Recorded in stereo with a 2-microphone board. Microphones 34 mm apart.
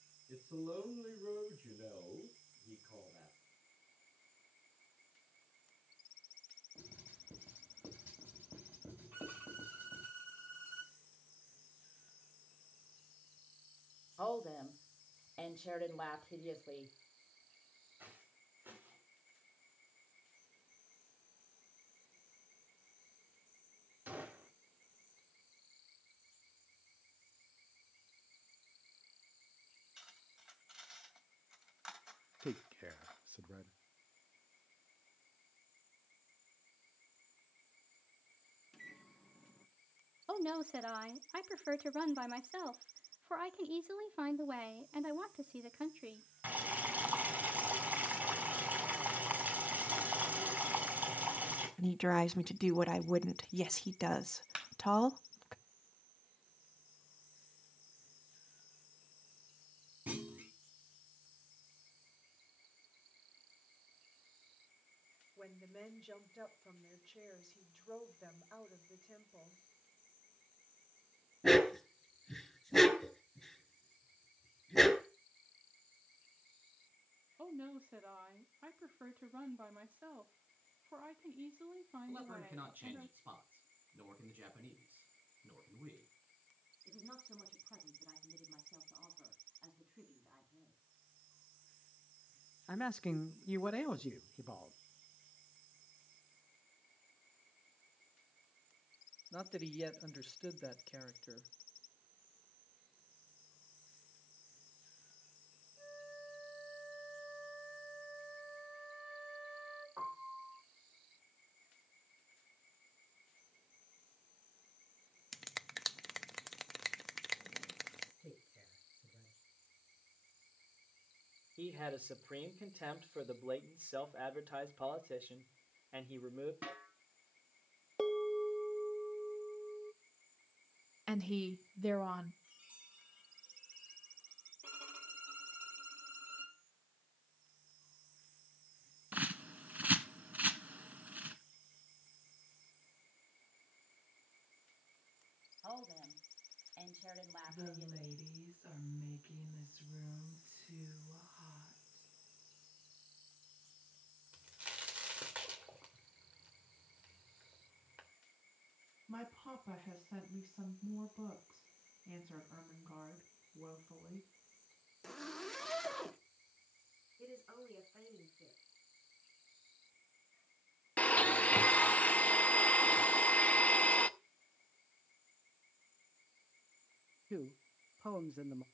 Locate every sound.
0.3 s a man speaking: 65° right (ahead or behind), 6.5 m
6.8 s writing: 80° right, 5 m
9.1 s a violin: 80° right, 7.5 m
14.2 s a woman speaking: 20° left (ahead or behind), 2 m
18.0 s footsteps: 80° right, 9.5 m; by 19.0 s 85° right, 10.5 m
24.1 s a gunshot: 65° right (ahead or behind), 2.5 m
30.0 s cutlery clinking: 15° right (ahead or behind), 2.5 m
32.4 s a man speaking: 50° right (ahead or behind), 0.6 m
38.7 s a microwave: 5° left (ahead or behind), 1.1 m
40.3 s a woman speaking: 40° right (ahead or behind), 1.2 m
46.4 s boiling: 60° right (ahead or behind), 4 m
51.8 s a woman speaking: 10° left (ahead or behind), 0.6 m
54.5 s a clap: 25° right (ahead or behind), 3 m
60.1 s a clunk: 60° right (ahead or behind), 1.6 m
65.4 s a woman speaking: 5° right (ahead or behind), 3.5 m
71.4 s a dog barking: 5° left (ahead or behind), 4 m
77.4 s a woman speaking: 60° right (ahead or behind), 1.8 m
82.1 s a man speaking: 70° right (ahead or behind), 7 m
86.8 s a woman speaking: 30° right (ahead or behind), 6.5 m
92.7 s a man speaking: 25° left (ahead or behind), 0.8 m
99.3 s a man speaking: 5° left (ahead or behind), 1.1 m
105.8 s a flute: 10° right (ahead or behind), 3 m
110.0 s a piano: 75° right (ahead or behind), 9.5 m
115.3 s a finger snap: centre (ahead or behind), 0.5 m
118.2 s a man speaking: 55° right (ahead or behind), 9.5 m
121.6 s a man speaking: 55° right (ahead or behind), 2 m
126.6 s a snare drum: 55° right (ahead or behind), 9.5 m
128.0 s a bell: 5° left (ahead or behind), 0.6 m
131.1 s a woman speaking: 15° right (ahead or behind), 0.9 m
132.4 s a chime: 45° right (ahead or behind), 8 m
134.6 s a violin: 90° right, 9 m
139.1 s a bird: 55° right (ahead or behind), 1.3 m
145.6 s a woman speaking: 80° right, 4 m
147.5 s a woman speaking: 80° right, 9.5 m
154.3 s a crack: 40° right (ahead or behind), 3.5 m
159.1 s a woman speaking: 40° right (ahead or behind), 5.5 m
165.0 s a zipper: 10° left (ahead or behind), 0.8 m
167.2 s a woman speaking: 70° right (ahead or behind), 9 m
171.0 s a blender: 45° left (ahead or behind), 0.8 m
177.3 s a man speaking: 45° right (ahead or behind), 0.6 m